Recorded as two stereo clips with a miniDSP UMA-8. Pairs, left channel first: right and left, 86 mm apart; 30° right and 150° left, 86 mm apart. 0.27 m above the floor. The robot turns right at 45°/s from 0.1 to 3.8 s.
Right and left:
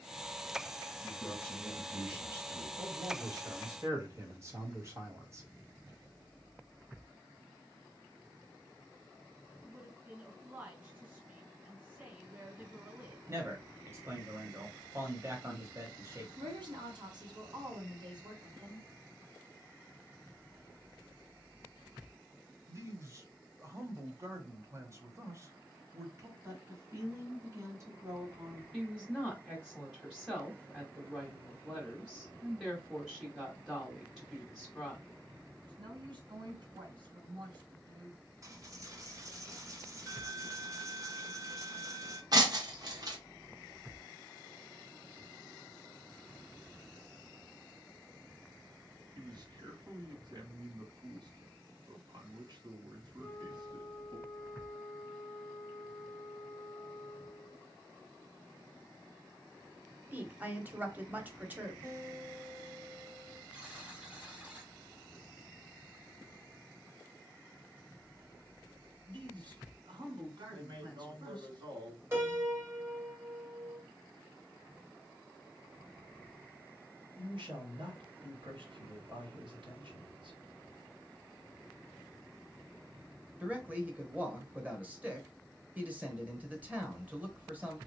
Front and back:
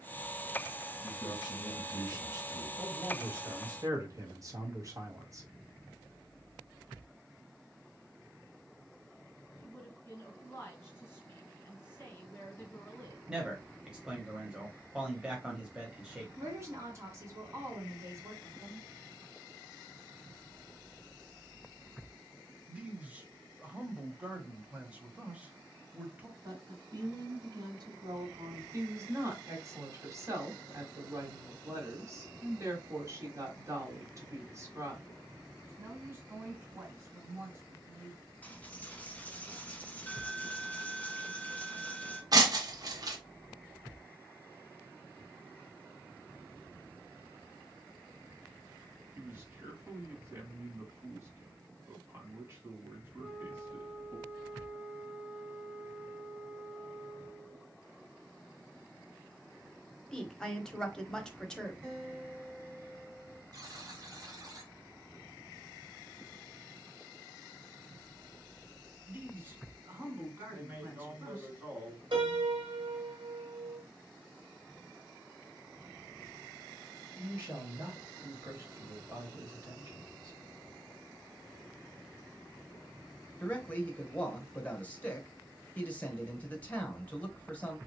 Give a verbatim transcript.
One of those guys stared at him in somber silence. You would have been obliged to speak and say where the girl is. Never, exclaimed Lorenzo, falling back on his bed and shaking. Murders and autopsies will all earn a day's work with them. These humble garden plants with us were taught. But the feeling began to grow upon her. She was not excellent herself at the writing of letters, and therefore she got Dolly to be the scribe. No use going twice with once with me. He was carefully examining the foolscap upon which the words were pasted. Speak, I interrupted, much perturbed. These humble garden plants made known the result. You shall not be persecuted by his attentions. Directly he could walk without a stick, he descended into the town to look for some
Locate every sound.
1.0 s a man speaking: 30° right, 3 m; by 2.7 s 45° left, 3 m
2.8 s a man speaking: 85° left, 1.5 m; by 5.5 s 130° left, 1.5 m
9.6 s a woman speaking: 25° left, 2 m
13.3 s a man speaking: 80° left, 1.0 m
16.4 s a woman speaking: 100° left, 2.5 m
22.7 s a man speaking: 90° left, 1.3 m
26.4 s a woman speaking: 140° left, 1.9 m
28.7 s a woman speaking: 170° left, 1.3 m
35.6 s a woman speaking: 95° left, 3 m
38.4 s a dropped coin: 40° left, 1.1 m
42.3 s breaking glass: 120° left, 1.4 m
49.1 s a man speaking: 100° left, 1.9 m
53.2 s a flute: 150° right, 0.7 m
60.1 s a woman speaking: 45° left, 1.0 m
61.8 s a guitar: 140° left, 1.6 m
63.5 s a buzzer: 165° left, 1.5 m
69.1 s a man speaking: 90° left, 2.5 m
70.5 s a man speaking: 85° left, 2 m
72.1 s a piano: 150° left, 2 m
77.2 s a man speaking: 105° left, 2.5 m
83.4 s a man speaking: 30° left, 1.4 m